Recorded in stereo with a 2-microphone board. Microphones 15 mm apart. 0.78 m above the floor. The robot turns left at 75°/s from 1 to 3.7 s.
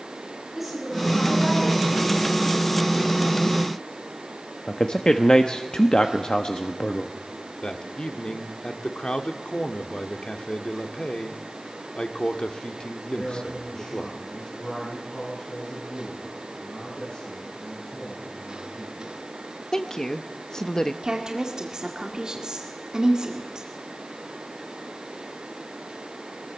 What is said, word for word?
On consecutive nights, two doctors' houses were burgled. That evening, at the crowded corner by the Café de la Paix, I caught a fleeting glimpse of the flock. Thank you, said Liddy. Characteristics of Confucius. An incident.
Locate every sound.
0.5 s a woman speaking: 15° right, 9.5 m; by 1.9 s 85° right, 9.5 m
4.7 s a man speaking: 55° left (ahead or behind), 1.0 m
7.6 s a man speaking: 65° left (ahead or behind), 1.8 m
13.1 s a man speaking: 65° left (ahead or behind), 9 m
19.7 s a woman speaking: 30° left (ahead or behind), 1.0 m
21.0 s a woman speaking: 50° right (ahead or behind), 2.0 m